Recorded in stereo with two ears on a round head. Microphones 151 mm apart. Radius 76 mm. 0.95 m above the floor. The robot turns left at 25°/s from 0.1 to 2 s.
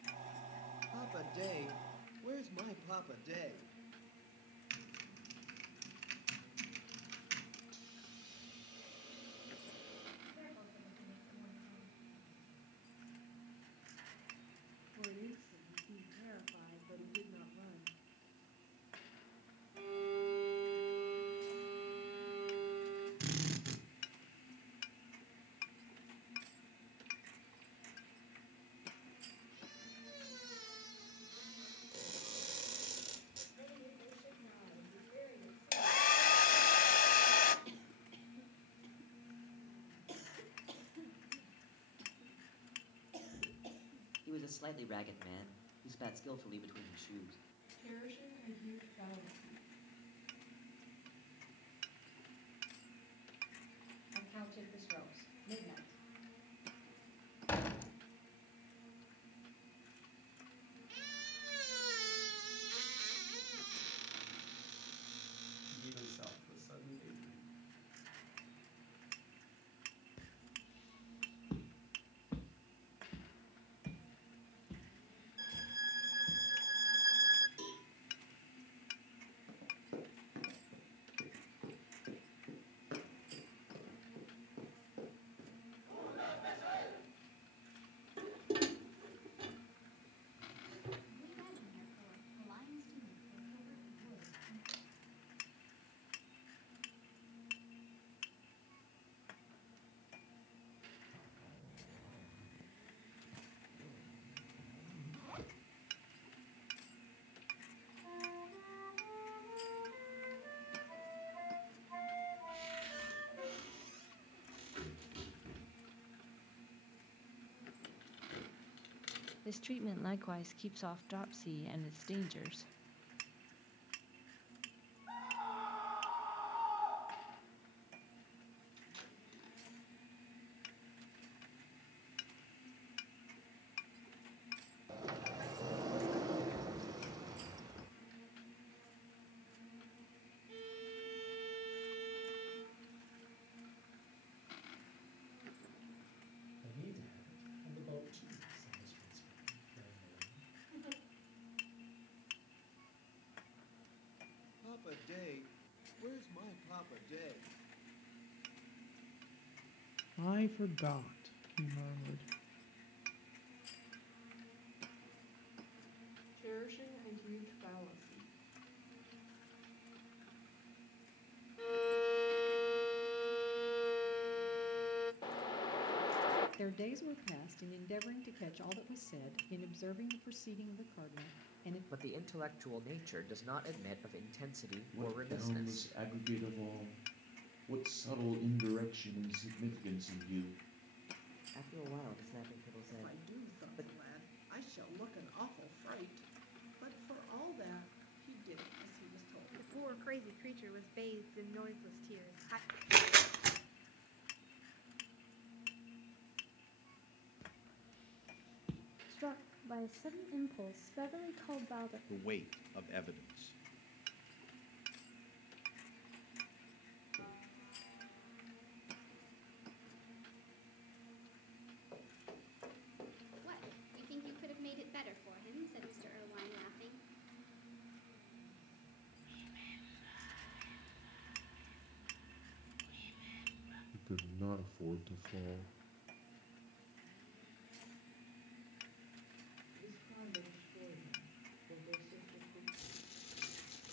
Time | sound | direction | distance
0.9 | a man speaking | 20° right (ahead or behind) | 1.6 m
4.7 | typing on a keyboard | 70° right (ahead or behind) | 1.3 m
7.7 | a hiss | 25° right (ahead or behind) | 6.5 m
10.2 | a woman speaking | 25° right (ahead or behind) | 5 m
15.0 | a woman speaking | 55° right (ahead or behind) | 1.5 m
19.7 | a violin | 35° right (ahead or behind) | 6 m
23.2 | a drill | 60° right (ahead or behind) | 1.3 m
29.5 | a squeak | 25° right (ahead or behind) | 3 m
31.9 | crushing | 30° right (ahead or behind) | 4 m
33.5 | a woman speaking | 40° left (ahead or behind) | 5 m
35.7 | a hair dryer | 50° left (ahead or behind) | 1.2 m
37.6 | a cough | 40° right (ahead or behind) | 2.5 m
44.3 | a man speaking | 25° left (ahead or behind) | 2 m
47.8 | a woman speaking | 40° left (ahead or behind) | 5 m
54.1 | a woman speaking | 15° left (ahead or behind) | 5 m
57.5 | a door slam | 10° left (ahead or behind) | 1.5 m
60.9 | a squeak | 75° right (ahead or behind) | 1.3 m
65.7 | a man speaking | 15° right (ahead or behind) | 6.5 m
70.2 | footsteps | 50° left (ahead or behind) | 1.8 m
75.4 | a violin | 20° right (ahead or behind) | 0.6 m
77.6 | a cowbell | 15° right (ahead or behind) | 5.5 m
79.5 | running footsteps | 80° right | 5 m
85.9 | a shout | 80° right | 7 m
88.2 | dishes clattering | 30° right (ahead or behind) | 1.8 m
91.1 | a woman speaking | 20° right (ahead or behind) | 7 m
94.7 | a camera shutter | 70° right (ahead or behind) | 1.8 m
101.1 | a zipper | 10° right (ahead or behind) | 1.4 m
108.0 | a flute | 15° right (ahead or behind) | 3 m
112.5 | a cupboard door | 35° right (ahead or behind) | 3 m
117.8 | keys jangling | 70° left (ahead or behind) | 1.6 m
119.5 | a woman speaking | 5° left (ahead or behind) | 0.6 m
125.1 | a scream | 10° right (ahead or behind) | 2.5 m
128.8 | tape being pulled | 30° right (ahead or behind) | 3 m
134.9 | a sliding door | 20° right (ahead or behind) | 0.6 m
140.5 | a violin | 40° right (ahead or behind) | 0.6 m
146.6 | a man speaking | 40° right (ahead or behind) | 5 m
150.7 | a giggle | 40° right (ahead or behind) | 4 m
154.6 | a man speaking | 40° left (ahead or behind) | 1.3 m
160.2 | a woman speaking | 40° left (ahead or behind) | 0.5 m
166.4 | a woman speaking | 15° left (ahead or behind) | 4 m
171.6 | a violin | 5° left (ahead or behind) | 0.5 m
175.2 | a whoosh | 25° left (ahead or behind) | 1.1 m
176.6 | a woman speaking | 45° left (ahead or behind) | 1.1 m
181.9 | a man speaking | 20° right (ahead or behind) | 1.3 m
184.9 | a man speaking | 25° right (ahead or behind) | 2 m
191.5 | a man speaking | 15° right (ahead or behind) | 1.5 m
192.9 | a woman speaking | 70° right (ahead or behind) | 2 m
199.6 | a woman speaking | 70° right (ahead or behind) | 1.0 m
202.7 | tearing paper | 60° right (ahead or behind) | 1.0 m
207.4 | footsteps | 20° left (ahead or behind) | 1.0 m
209.1 | a woman speaking | 20° right (ahead or behind) | 1.1 m
212.1 | a man speaking | 45° left (ahead or behind) | 0.9 m
217.2 | a piano | 85° right | 5 m
221.9 | footsteps | centre (ahead or behind) | 3.5 m
223.4 | a woman speaking | 50° right (ahead or behind) | 2 m
228.8 | whispering | 55° right (ahead or behind) | 5 m
233.9 | a man speaking | 30° right (ahead or behind) | 0.8 m
239.8 | a woman speaking | 60° right (ahead or behind) | 2.5 m
242.7 | crumpling | 35° left (ahead or behind) | 1.6 m